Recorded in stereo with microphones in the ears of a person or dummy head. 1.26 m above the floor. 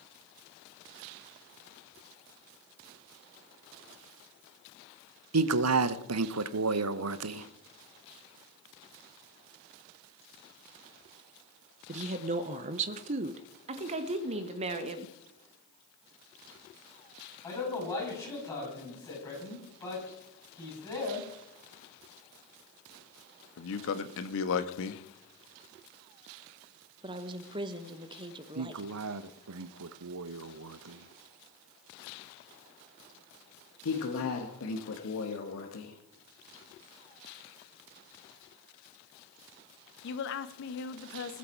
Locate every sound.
5.3 s a man speaking: 80° right, 1.0 m
11.9 s a woman speaking: 40° right (ahead or behind), 0.7 m
13.7 s a woman speaking: 35° right (ahead or behind), 1.4 m
17.4 s a man speaking: 20° left (ahead or behind), 8 m
23.6 s a man speaking: 75° left (ahead or behind), 1.3 m
27.0 s a woman speaking: 25° right (ahead or behind), 1.2 m
28.6 s a man speaking: 80° right, 0.8 m
33.9 s a man speaking: 75° left (ahead or behind), 1.8 m
40.0 s a woman speaking: 65° left (ahead or behind), 1.2 m